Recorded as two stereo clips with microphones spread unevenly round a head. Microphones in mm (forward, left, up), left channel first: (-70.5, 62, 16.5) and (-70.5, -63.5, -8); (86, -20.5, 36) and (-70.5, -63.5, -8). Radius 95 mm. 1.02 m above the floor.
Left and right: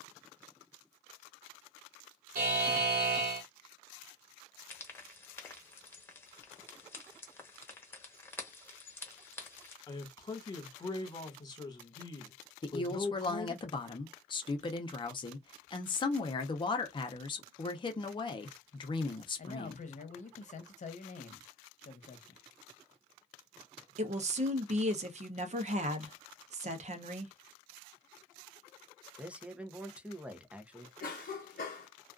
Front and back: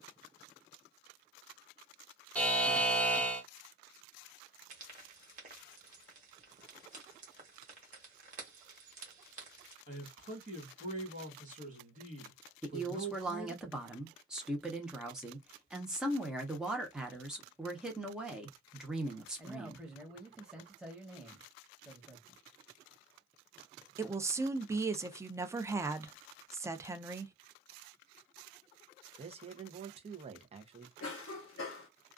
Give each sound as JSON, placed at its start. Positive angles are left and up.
{"t": 2.4, "sound": "a buzzer", "azimuth_deg": -70, "distance_m": 0.9}
{"t": 4.7, "sound": "frying", "azimuth_deg": 140, "distance_m": 0.9}
{"t": 9.9, "sound": "a man speaking", "azimuth_deg": 150, "distance_m": 1.3}
{"t": 12.6, "sound": "a woman speaking", "azimuth_deg": 135, "distance_m": 0.8}
{"t": 19.4, "sound": "a man speaking", "azimuth_deg": 115, "distance_m": 0.8}
{"t": 24.0, "sound": "a woman speaking", "azimuth_deg": -100, "distance_m": 0.6}
{"t": 29.2, "sound": "a man speaking", "azimuth_deg": -160, "distance_m": 0.6}
{"t": 31.0, "sound": "a cough", "azimuth_deg": 45, "distance_m": 0.6}